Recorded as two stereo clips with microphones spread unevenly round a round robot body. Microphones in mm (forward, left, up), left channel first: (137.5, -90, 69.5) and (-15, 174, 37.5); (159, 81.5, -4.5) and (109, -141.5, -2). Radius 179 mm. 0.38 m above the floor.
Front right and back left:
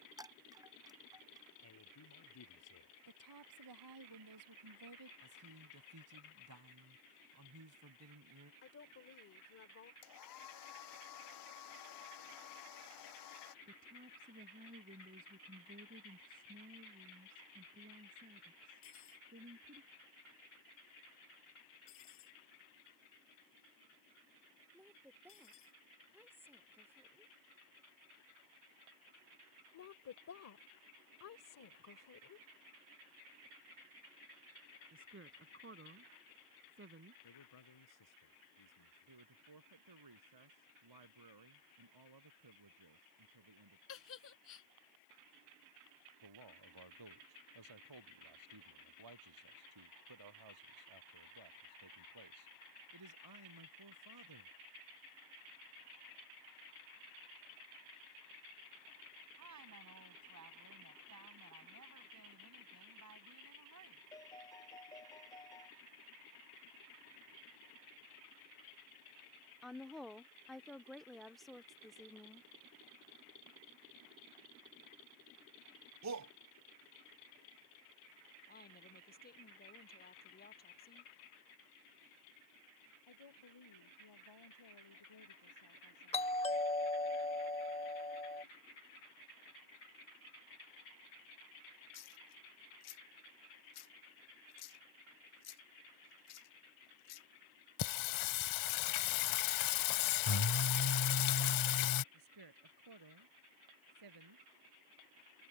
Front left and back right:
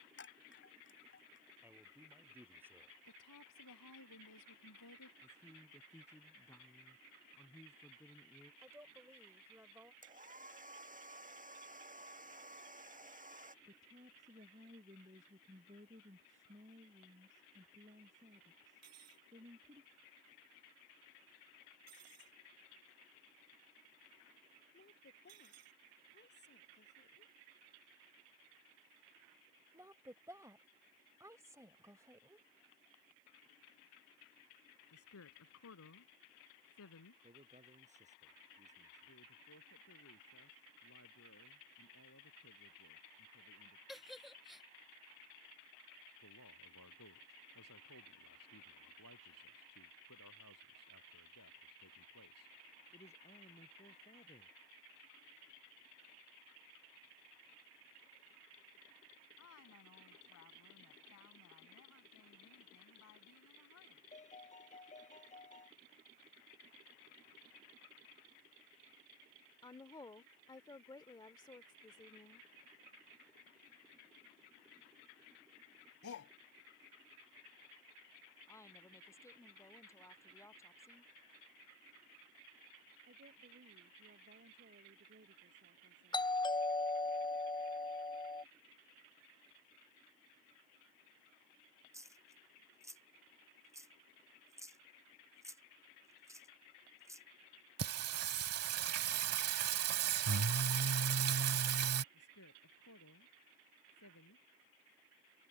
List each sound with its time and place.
0.2 s a chime: 40° left
1.6 s a man speaking: 20° right
3.0 s a woman speaking: 115° left
5.2 s a man speaking: 160° left
8.6 s a woman speaking: 25° right
10.0 s a hair dryer: 50° right
13.7 s a woman speaking: 175° right
18.8 s cutlery clinking: 115° right
24.7 s a woman speaking: 35° left
29.7 s a woman speaking: 30° right
34.9 s a woman speaking: 70° left
37.2 s a man speaking: 45° right
39.1 s a woman speaking: 130° left
43.9 s a giggle: 15° right
46.2 s a man speaking: 125° left
52.9 s a man speaking: 150° left
59.4 s a woman speaking: 100° left
64.1 s a piano: 20° left
69.6 s a woman speaking: 45° left
76.0 s a shout: 100° left
78.5 s a woman speaking: straight ahead
83.1 s a woman speaking: 65° right
86.1 s a doorbell: 10° left
91.9 s a dropped coin: 25° right
97.8 s singing: 95° right
102.1 s a woman speaking: 125° left